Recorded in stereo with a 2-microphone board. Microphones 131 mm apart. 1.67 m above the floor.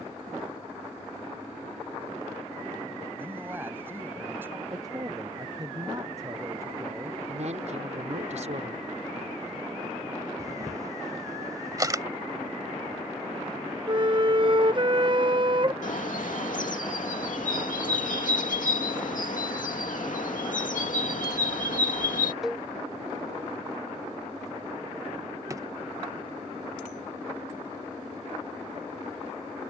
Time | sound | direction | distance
3.2 | a man speaking | 15° right (ahead or behind) | ?
4.7 | a man speaking | 25° right (ahead or behind) | ?
7.3 | a man speaking | 65° right (ahead or behind) | ?
10.4 | a camera shutter | 30° right (ahead or behind) | ?
13.9 | a flute | 35° right (ahead or behind) | ?
15.8 | a bird | 85° left | ?
22.4 | a cowbell | centre (ahead or behind) | ?
25.5 | a drawer | 25° right (ahead or behind) | ?